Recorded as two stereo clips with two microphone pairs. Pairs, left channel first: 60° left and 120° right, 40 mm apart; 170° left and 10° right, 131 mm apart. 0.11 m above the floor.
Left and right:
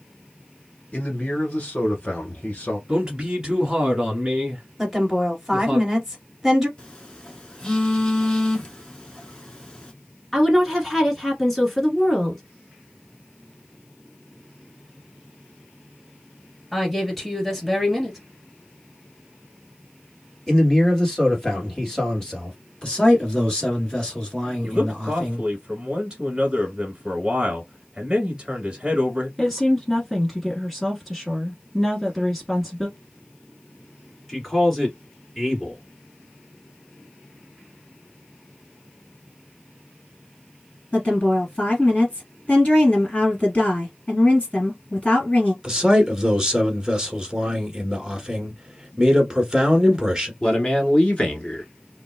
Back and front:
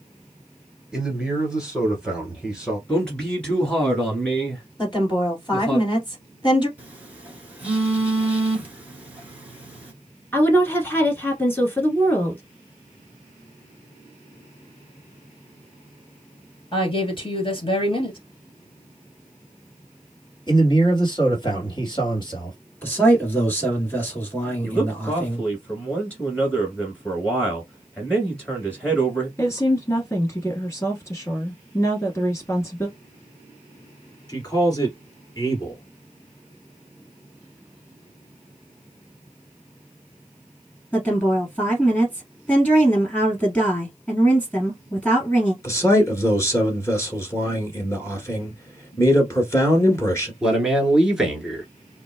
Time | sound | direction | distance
0.9 | a man speaking | 65° left | 1.3 m
2.9 | a man speaking | 120° right | 1.5 m
4.8 | a woman speaking | 155° left | 2.0 m
6.8 | a phone buzzing | 40° left | 0.9 m
10.3 | a woman speaking | 130° left | 1.4 m
16.7 | a woman speaking | 145° left | 2 m
20.5 | a man speaking | 130° left | 1.8 m
22.8 | a man speaking | 105° left | 1.8 m
24.6 | a man speaking | 125° right | 1.3 m
29.4 | a woman speaking | 140° left | 1.3 m
34.3 | a man speaking | 140° left | 1.9 m
40.9 | a woman speaking | 95° left | 2 m
45.6 | a man speaking | 165° right | 1.3 m
50.4 | a man speaking | 65° left | 1.1 m